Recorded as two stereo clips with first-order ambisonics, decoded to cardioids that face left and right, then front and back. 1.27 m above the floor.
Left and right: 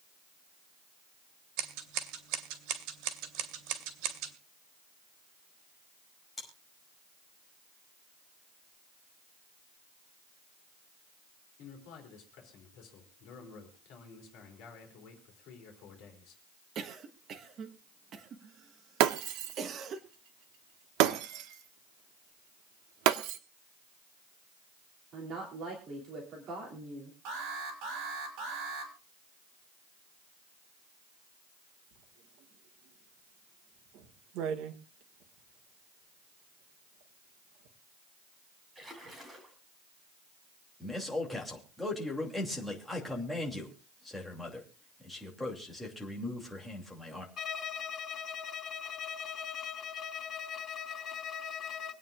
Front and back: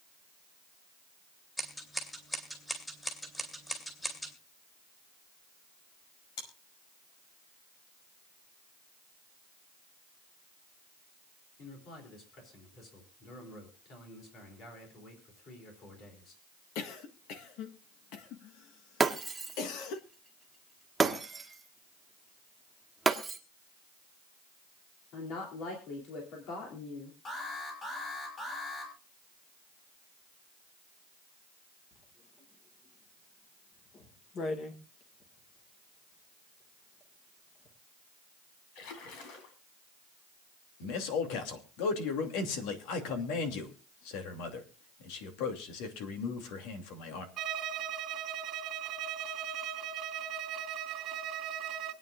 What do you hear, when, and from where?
1.6 s scissors: 80° right, 2.5 m
6.4 s chewing: 10° left, 5.5 m
11.6 s a man speaking: 55° left, 4 m
16.8 s a cough: 30° right, 1.4 m
19.0 s breaking glass: 100° right, 1.4 m
25.1 s a woman speaking: 35° right, 3 m
27.2 s an alarm: 65° right, 6 m
31.9 s writing: 60° right, 1.9 m
38.8 s a splash: 10° right, 3.5 m
40.8 s a man speaking: 5° left, 2.5 m
47.4 s a violin: 135° left, 2.5 m